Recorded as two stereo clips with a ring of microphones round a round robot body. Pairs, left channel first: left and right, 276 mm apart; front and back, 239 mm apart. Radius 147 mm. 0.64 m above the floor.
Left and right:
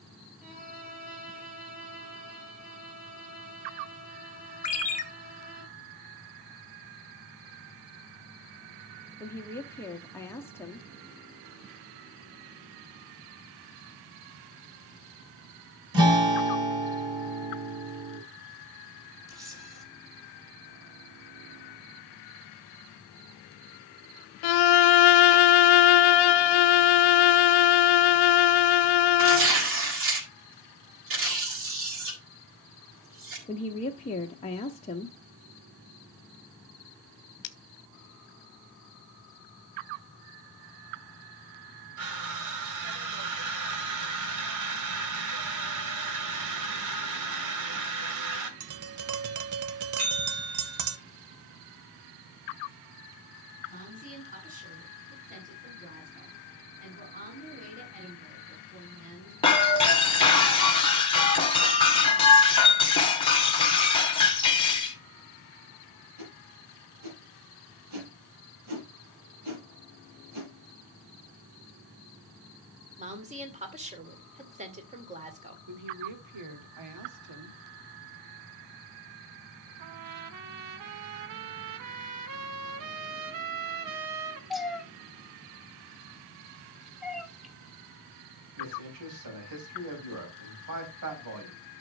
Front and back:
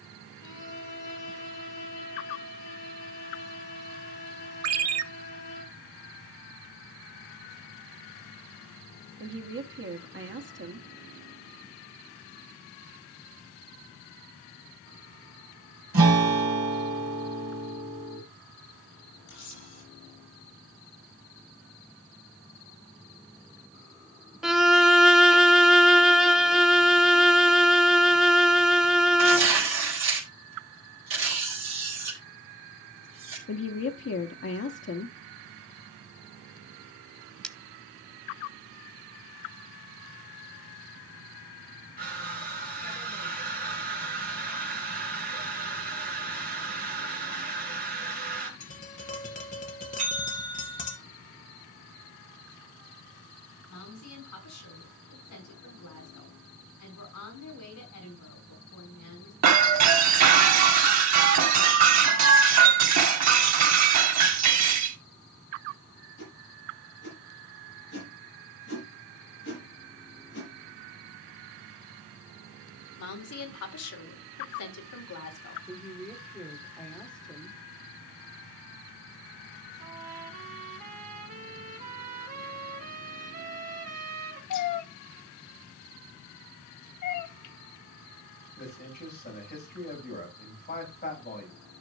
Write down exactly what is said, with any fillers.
When he reappeared, I asked him, When he reappeared, I asked him, Momsy and Papa Sherwood had sent it from Glasgow and were on their way to Edinburgh before Nan was born. Momsy and Papa Sherwood had sent it from Glasgow. When he reappeared, I asked him, Miss Interests and a History of Europe in five fat volumes.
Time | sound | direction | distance
0.4 | a violin | 5° right | 6.5 m
4.6 | a ringtone | 155° left | 1.3 m
9.2 | a woman speaking | 170° left | 1.5 m
15.9 | a guitar | 135° right | 4.5 m
19.3 | a camera shutter | 10° right | 8.5 m
24.4 | a violin | 90° left | 0.5 m
29.2 | tearing paper | 135° right | 4 m
33.5 | a woman speaking | 25° left | 0.9 m
37.4 | cutlery clinking | 90° left | 1.0 m
42.0 | crushing | 120° right | 1.8 m
48.6 | tapping | 65° right | 0.7 m
50.0 | a bell | 115° right | 3.5 m
53.7 | a woman speaking | 25° right | 6.5 m
59.4 | breaking glass | 165° left | 1.9 m
66.2 | a whoosh | 55° right | 6 m
73.0 | a woman speaking | 25° right | 2 m
75.7 | a woman speaking | 85° right | 1.9 m
79.8 | a trumpet | 115° right | 1.1 m
84.5 | a cat meowing | straight ahead | 0.8 m
88.6 | a man speaking | 65° right | 5.5 m